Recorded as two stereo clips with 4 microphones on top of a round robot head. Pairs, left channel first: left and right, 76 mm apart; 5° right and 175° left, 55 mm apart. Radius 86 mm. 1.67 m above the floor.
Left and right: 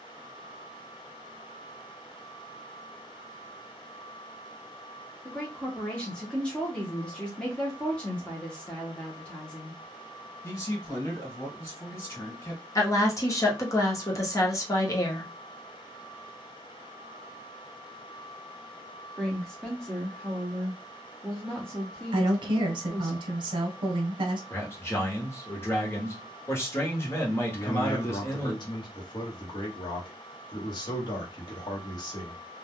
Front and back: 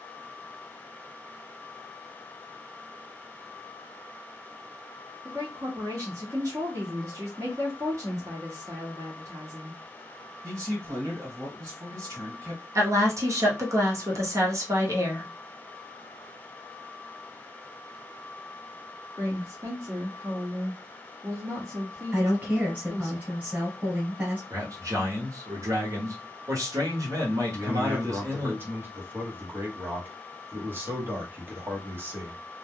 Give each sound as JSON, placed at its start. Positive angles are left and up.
{"t": 5.2, "sound": "a woman speaking", "azimuth_deg": 165, "distance_m": 0.7}
{"t": 10.4, "sound": "a man speaking", "azimuth_deg": 145, "distance_m": 1.4}
{"t": 12.8, "sound": "a woman speaking", "azimuth_deg": 140, "distance_m": 0.8}
{"t": 19.2, "sound": "a woman speaking", "azimuth_deg": 170, "distance_m": 0.5}
{"t": 22.1, "sound": "a woman speaking", "azimuth_deg": -115, "distance_m": 0.9}
{"t": 24.5, "sound": "a man speaking", "azimuth_deg": 150, "distance_m": 0.9}
{"t": 27.5, "sound": "a man speaking", "azimuth_deg": 120, "distance_m": 0.9}